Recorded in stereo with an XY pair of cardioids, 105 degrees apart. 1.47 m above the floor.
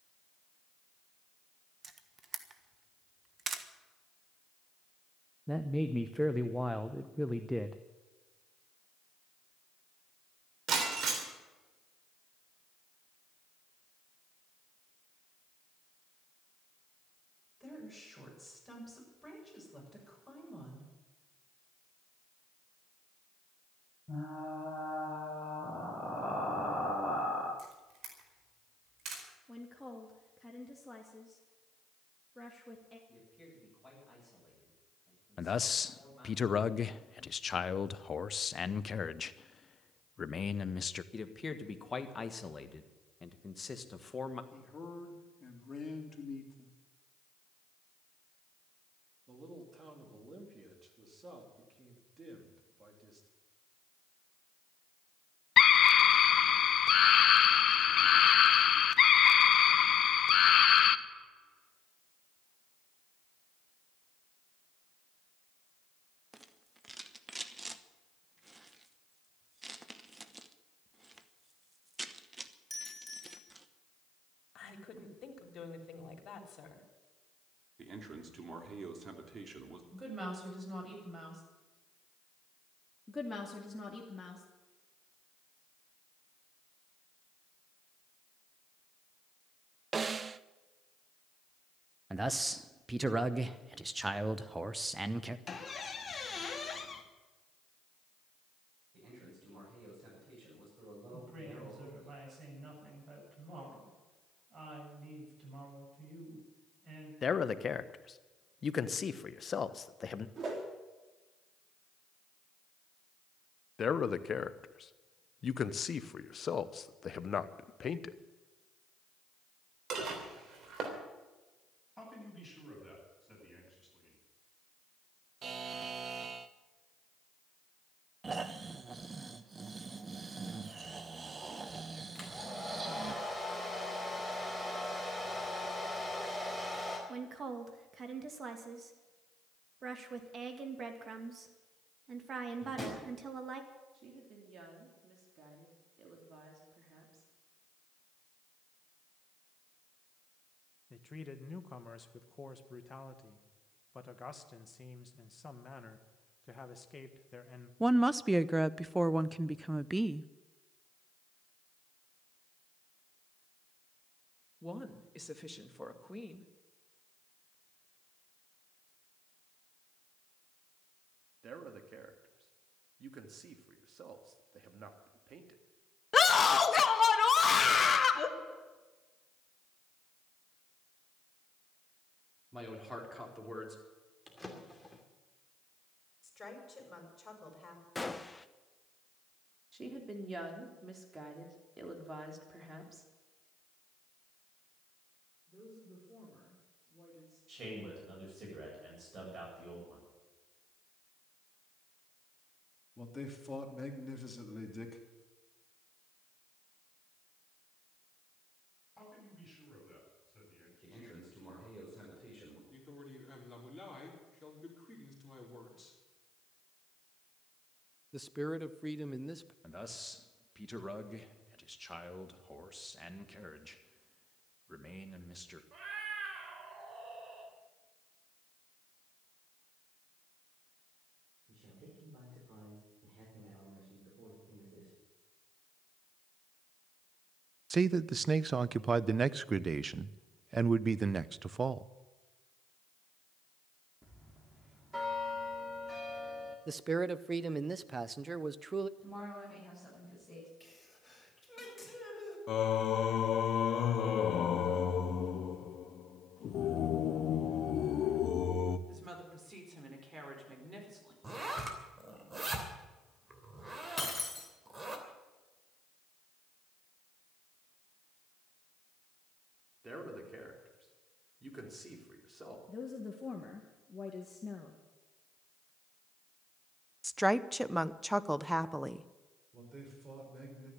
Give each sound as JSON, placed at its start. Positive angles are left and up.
{"t": 1.8, "sound": "a camera shutter", "azimuth_deg": -45, "distance_m": 1.4}
{"t": 5.5, "sound": "a man speaking", "azimuth_deg": 0, "distance_m": 0.8}
{"t": 10.7, "sound": "breaking glass", "azimuth_deg": -65, "distance_m": 3.0}
{"t": 17.6, "sound": "a woman speaking", "azimuth_deg": 0, "distance_m": 8.5}
{"t": 24.1, "sound": "frying", "azimuth_deg": 20, "distance_m": 6.0}
{"t": 27.6, "sound": "a camera shutter", "azimuth_deg": -65, "distance_m": 4.5}
{"t": 29.5, "sound": "a woman speaking", "azimuth_deg": 5, "distance_m": 2.5}
{"t": 33.1, "sound": "a man speaking", "azimuth_deg": 0, "distance_m": 9.0}
{"t": 35.4, "sound": "a man speaking", "azimuth_deg": 40, "distance_m": 0.7}
{"t": 41.1, "sound": "a man speaking", "azimuth_deg": 30, "distance_m": 1.6}
{"t": 44.5, "sound": "a man speaking", "azimuth_deg": 30, "distance_m": 3.5}
{"t": 49.3, "sound": "a man speaking", "azimuth_deg": -40, "distance_m": 3.5}
{"t": 55.6, "sound": "a scream", "azimuth_deg": 55, "distance_m": 0.9}
{"t": 66.3, "sound": "a rattle", "azimuth_deg": -20, "distance_m": 1.0}
{"t": 72.7, "sound": "a doorbell", "azimuth_deg": 10, "distance_m": 7.5}
{"t": 74.5, "sound": "a woman speaking", "azimuth_deg": 60, "distance_m": 3.0}
{"t": 77.8, "sound": "a man speaking", "azimuth_deg": -45, "distance_m": 3.0}
{"t": 79.9, "sound": "a woman speaking", "azimuth_deg": -25, "distance_m": 7.5}
{"t": 83.1, "sound": "a woman speaking", "azimuth_deg": 15, "distance_m": 2.5}
{"t": 89.9, "sound": "a snare drum", "azimuth_deg": -35, "distance_m": 0.6}
{"t": 92.1, "sound": "a man speaking", "azimuth_deg": -15, "distance_m": 0.9}
{"t": 95.5, "sound": "a squeak", "azimuth_deg": 30, "distance_m": 2.0}
{"t": 98.9, "sound": "a man speaking", "azimuth_deg": -55, "distance_m": 7.5}
{"t": 101.1, "sound": "a woman speaking", "azimuth_deg": -45, "distance_m": 8.0}
{"t": 107.2, "sound": "a man speaking", "azimuth_deg": 40, "distance_m": 1.0}
{"t": 110.4, "sound": "a whoosh", "azimuth_deg": -55, "distance_m": 3.0}
{"t": 113.8, "sound": "a man speaking", "azimuth_deg": 45, "distance_m": 0.9}
{"t": 119.9, "sound": "dishes clattering", "azimuth_deg": -70, "distance_m": 3.5}
{"t": 122.0, "sound": "a man speaking", "azimuth_deg": 0, "distance_m": 10.0}
{"t": 125.4, "sound": "a buzzer", "azimuth_deg": -45, "distance_m": 1.0}
{"t": 128.2, "sound": "snoring", "azimuth_deg": -30, "distance_m": 1.0}
{"t": 132.2, "sound": "a hair dryer", "azimuth_deg": -5, "distance_m": 4.0}
{"t": 137.1, "sound": "a woman speaking", "azimuth_deg": -50, "distance_m": 2.5}
{"t": 142.6, "sound": "a drawer", "azimuth_deg": -10, "distance_m": 6.0}
{"t": 143.9, "sound": "a woman speaking", "azimuth_deg": -60, "distance_m": 3.5}
{"t": 150.9, "sound": "a man speaking", "azimuth_deg": 25, "distance_m": 1.6}
{"t": 157.8, "sound": "a woman speaking", "azimuth_deg": -10, "distance_m": 0.5}
{"t": 164.6, "sound": "a woman speaking", "azimuth_deg": 5, "distance_m": 1.6}
{"t": 171.4, "sound": "a man speaking", "azimuth_deg": -60, "distance_m": 2.0}
{"t": 176.1, "sound": "a scream", "azimuth_deg": 40, "distance_m": 1.4}
{"t": 182.5, "sound": "a man speaking", "azimuth_deg": -10, "distance_m": 4.5}
{"t": 184.3, "sound": "a drawer", "azimuth_deg": 5, "distance_m": 2.5}
{"t": 186.2, "sound": "a woman speaking", "azimuth_deg": 20, "distance_m": 5.5}
{"t": 187.9, "sound": "a gunshot", "azimuth_deg": 15, "distance_m": 0.9}
{"t": 189.7, "sound": "a woman speaking", "azimuth_deg": -30, "distance_m": 3.5}
{"t": 195.5, "sound": "a woman speaking", "azimuth_deg": -20, "distance_m": 5.0}
{"t": 197.5, "sound": "a man speaking", "azimuth_deg": -50, "distance_m": 8.5}
{"t": 203.0, "sound": "a man speaking", "azimuth_deg": 15, "distance_m": 3.5}
{"t": 209.0, "sound": "a man speaking", "azimuth_deg": 5, "distance_m": 9.0}
{"t": 210.8, "sound": "a man speaking", "azimuth_deg": -15, "distance_m": 6.0}
{"t": 212.7, "sound": "a man speaking", "azimuth_deg": 5, "distance_m": 4.5}
{"t": 218.1, "sound": "a man speaking", "azimuth_deg": -5, "distance_m": 0.6}
{"t": 219.6, "sound": "a man speaking", "azimuth_deg": 0, "distance_m": 2.0}
{"t": 225.7, "sound": "a cat meowing", "azimuth_deg": -55, "distance_m": 3.5}
{"t": 231.5, "sound": "a man speaking", "azimuth_deg": -60, "distance_m": 5.5}
{"t": 237.7, "sound": "a man speaking", "azimuth_deg": -35, "distance_m": 0.6}
{"t": 244.0, "sound": "a bell", "azimuth_deg": -15, "distance_m": 3.5}
{"t": 246.7, "sound": "a man speaking", "azimuth_deg": -30, "distance_m": 0.7}
{"t": 249.0, "sound": "a woman speaking", "azimuth_deg": -10, "distance_m": 9.5}
{"t": 250.6, "sound": "a sneeze", "azimuth_deg": 5, "distance_m": 7.5}
{"t": 252.5, "sound": "singing", "azimuth_deg": 60, "distance_m": 1.0}
{"t": 258.9, "sound": "a woman speaking", "azimuth_deg": -30, "distance_m": 5.0}
{"t": 261.2, "sound": "a zipper", "azimuth_deg": -30, "distance_m": 3.0}
{"t": 264.0, "sound": "breaking glass", "azimuth_deg": 5, "distance_m": 5.0}
{"t": 269.8, "sound": "a man speaking", "azimuth_deg": -25, "distance_m": 4.0}
{"t": 272.7, "sound": "a woman speaking", "azimuth_deg": 30, "distance_m": 1.9}
{"t": 277.0, "sound": "a woman speaking", "azimuth_deg": -5, "distance_m": 0.7}
{"t": 279.5, "sound": "a man speaking", "azimuth_deg": -35, "distance_m": 5.0}